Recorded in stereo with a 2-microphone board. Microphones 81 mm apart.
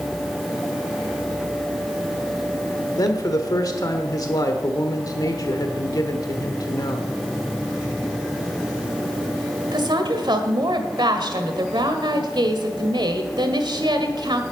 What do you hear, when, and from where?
3.0 s a man speaking: 50° left (ahead or behind), 1.3 m
9.7 s a woman speaking: 65° right (ahead or behind), 1.8 m